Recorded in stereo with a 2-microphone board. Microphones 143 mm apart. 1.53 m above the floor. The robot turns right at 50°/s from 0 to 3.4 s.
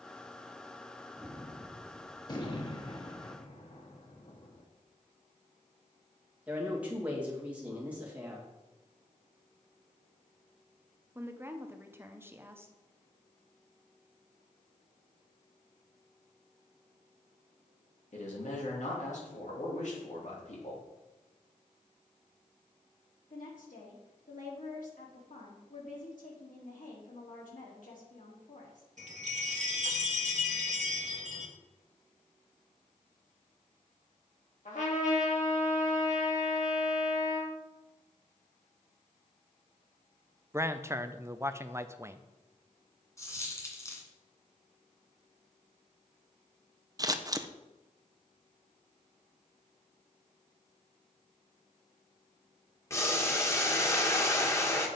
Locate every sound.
1.2 s a gunshot: 10° right (ahead or behind), 1.2 m; by 4.7 s 50° left (ahead or behind), 1.2 m
6.5 s a woman speaking: 10° right (ahead or behind), 2.5 m
11.2 s a woman speaking: 15° right (ahead or behind), 0.9 m
18.1 s a man speaking: 65° left (ahead or behind), 3 m
23.3 s a woman speaking: 80° left, 3 m
29.0 s a chime: 60° right (ahead or behind), 1.6 m
34.6 s a trumpet: 70° left (ahead or behind), 2.5 m
40.5 s a man speaking: 20° right (ahead or behind), 0.5 m
43.2 s a dropped coin: 25° left (ahead or behind), 2.0 m
47.0 s scissors: 30° right (ahead or behind), 0.5 m
52.9 s boiling: 20° left (ahead or behind), 1.2 m